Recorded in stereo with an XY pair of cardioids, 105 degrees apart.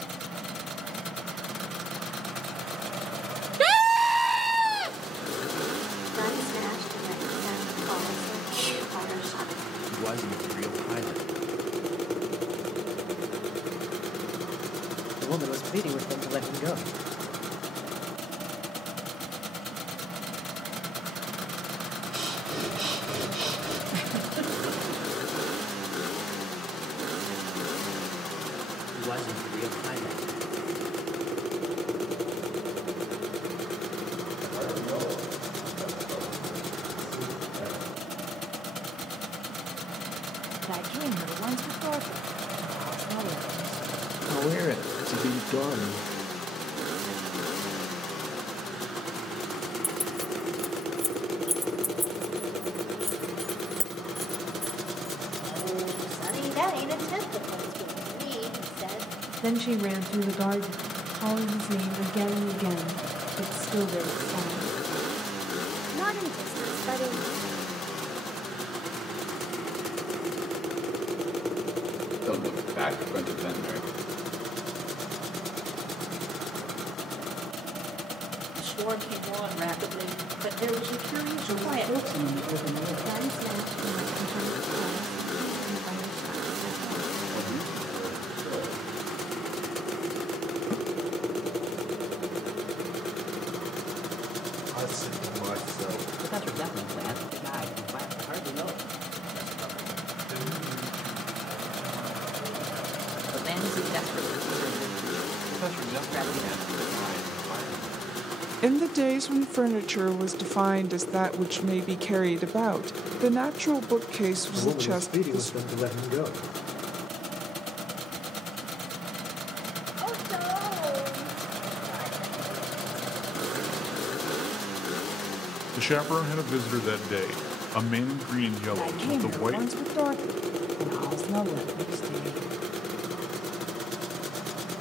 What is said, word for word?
He wasn't a real pilot. The woman was pleading with them to let him go. He wasn't a real pilot. That came here once before. How are it to be done? Oh, Sonny, that ain't a typical school for me, he said. Then she ran through the garden, calling his name again and again, but still very silent. Not in distance, but in... Don't look back, went to veterinary. The storm came on rapidly, but there was a curious quiet. I said to myself, Professor definitely asked the guy who I hardly know. But then is he desperately Professor just grabbed the In the days when furniture was defined as that which may be carried about, the natural bookcase was a chest with was them to let him go. Oh no! The chaperone had a visitor that day, a man in green and yellow with the white. Once with Dorothy, and all's not left next day.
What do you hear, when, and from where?
3.6 s a scream: 55° right, 0.6 m; by 5.0 s 10° right, 2 m
6.2 s a woman speaking: 50° right, 9 m
8.5 s whispering: 40° right, 6 m
9.9 s a man speaking: 10° left, 1.7 m
15.2 s a man speaking: 40° left, 1.0 m
22.1 s breathing: 40° right, 6.5 m
23.9 s a giggle: 65° right, 4.5 m
29.0 s a man speaking: 10° left, 3 m
34.4 s a man speaking: 55° right, 9.5 m
40.6 s a woman speaking: 50° right, 1.3 m
44.3 s a man speaking: 30° left, 1.1 m
49.8 s keys jangling: 5° right, 3 m
55.4 s a woman speaking: 25° right, 4.5 m
59.4 s a woman speaking: 15° right, 2 m
65.9 s a woman speaking: 10° right, 1.1 m
72.3 s a man speaking: 30° right, 4 m
78.6 s a man speaking: 60° right, 2.5 m
81.5 s a woman speaking: 60° right, 5 m
83.0 s a woman speaking: 55° right, 1.6 m
87.3 s a man speaking: 60° right, 3.5 m
90.7 s a thud: 10° right, 3 m
94.7 s a man speaking: 60° right, 5 m
96.2 s a man speaking: 10° left, 3 m
98.2 s a man speaking: 45° right, 4.5 m
100.2 s a man speaking: 70° right, 7 m
103.3 s a man speaking: straight ahead, 3 m
105.5 s a man speaking: 35° right, 3 m
108.6 s a woman speaking: 20° right, 0.6 m
114.6 s a man speaking: 65° left, 1.1 m
120.0 s a woman speaking: 30° right, 5 m
125.8 s a man speaking: 25° left, 1.1 m
128.7 s a woman speaking: 20° left, 2 m